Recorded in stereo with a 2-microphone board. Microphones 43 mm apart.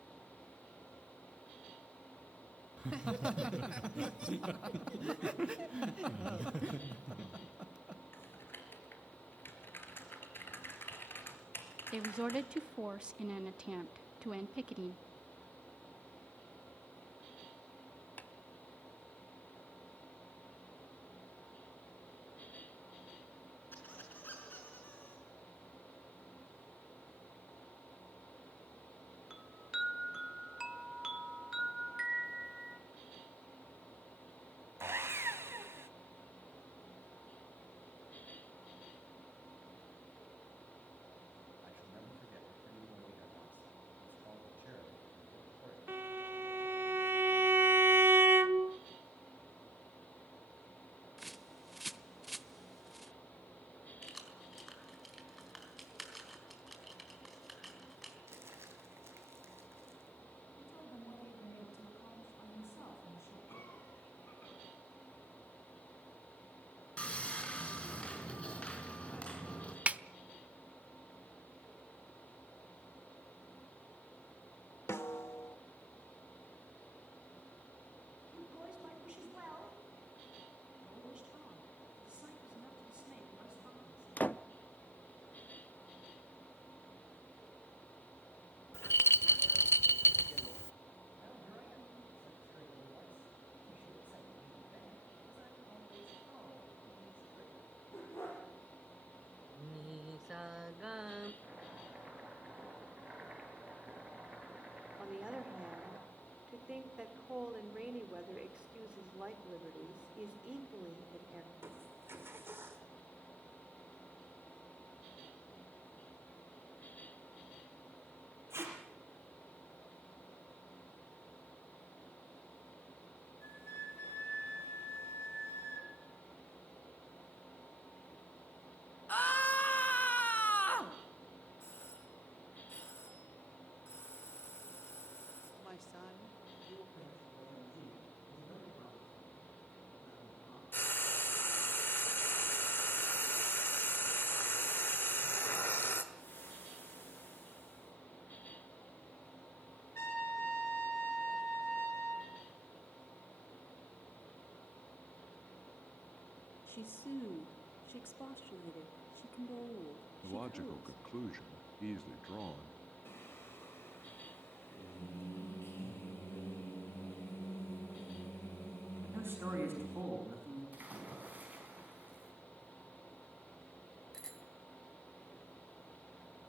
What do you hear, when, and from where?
2.8 s laughter: 25° right (ahead or behind), 1.1 m
8.1 s typing on a keyboard: 55° left (ahead or behind), 2.5 m
11.9 s a woman speaking: 25° right (ahead or behind), 0.6 m
18.2 s tapping: 45° left (ahead or behind), 0.9 m
23.7 s a squeak: 50° left (ahead or behind), 5 m
29.3 s a chime: 15° right (ahead or behind), 1.1 m
34.8 s sawing: 75° right (ahead or behind), 1.2 m
41.6 s a man speaking: 45° right (ahead or behind), 4.5 m
45.9 s a violin: 60° right (ahead or behind), 0.6 m
51.2 s a bird: centre (ahead or behind), 0.6 m
54.0 s keys jangling: centre (ahead or behind), 4 m
58.3 s crumpling: 80° right, 3.5 m
60.6 s a woman speaking: 85° left, 6 m
63.5 s a cough: 65° left (ahead or behind), 7 m
67.0 s sawing: 30° left (ahead or behind), 4 m
69.9 s a snare drum: 35° right (ahead or behind), 0.6 m
74.9 s a snare drum: 75° left (ahead or behind), 0.9 m
78.3 s a woman speaking: 20° right (ahead or behind), 7 m
84.2 s a door slam: 40° left (ahead or behind), 0.5 m
88.7 s a rattle: 75° left (ahead or behind), 0.6 m
91.2 s a man speaking: 35° right (ahead or behind), 5.5 m
97.9 s a dog barking: 70° left (ahead or behind), 5.5 m
99.6 s singing: 15° right (ahead or behind), 0.8 m
101.4 s chopping: 25° right (ahead or behind), 5.5 m
105.0 s a woman speaking: 25° right (ahead or behind), 2 m
111.5 s crushing: 65° right (ahead or behind), 2.5 m
118.5 s tape being pulled: 70° right (ahead or behind), 5.5 m
123.4 s a flute: 65° left (ahead or behind), 5.5 m
129.1 s a scream: 40° left (ahead or behind), 1.2 m
131.6 s a doorbell: 65° left (ahead or behind), 3.5 m
135.6 s a woman speaking: 5° left (ahead or behind), 1.4 m
136.9 s a man speaking: 75° left (ahead or behind), 6.5 m
140.7 s frying: 55° left (ahead or behind), 1.6 m
146.1 s frying: 55° left (ahead or behind), 8 m
149.9 s a trumpet: 70° left (ahead or behind), 7 m
156.7 s a woman speaking: 60° left (ahead or behind), 1.2 m
160.2 s a man speaking: 15° left (ahead or behind), 0.7 m
163.1 s singing: 65° left (ahead or behind), 3 m
169.0 s a man speaking: 60° right (ahead or behind), 6.5 m
170.7 s a splash: 40° right (ahead or behind), 5 m
174.1 s a bicycle bell: 10° left (ahead or behind), 3 m